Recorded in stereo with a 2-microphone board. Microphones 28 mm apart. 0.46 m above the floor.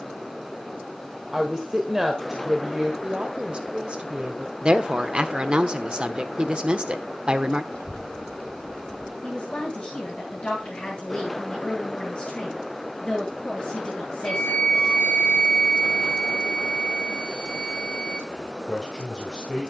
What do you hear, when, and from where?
1.3 s a woman speaking: 10° right (ahead or behind), 1.5 m
3.0 s a woman speaking: 35° right (ahead or behind), 1.9 m
4.6 s a woman speaking: 35° right (ahead or behind), 1.1 m
7.7 s a child speaking: 75° left (ahead or behind), 3 m
9.2 s a woman speaking: 35° left (ahead or behind), 8 m
14.2 s a flute: 55° left (ahead or behind), 6 m
18.3 s a man speaking: 25° left (ahead or behind), 2.5 m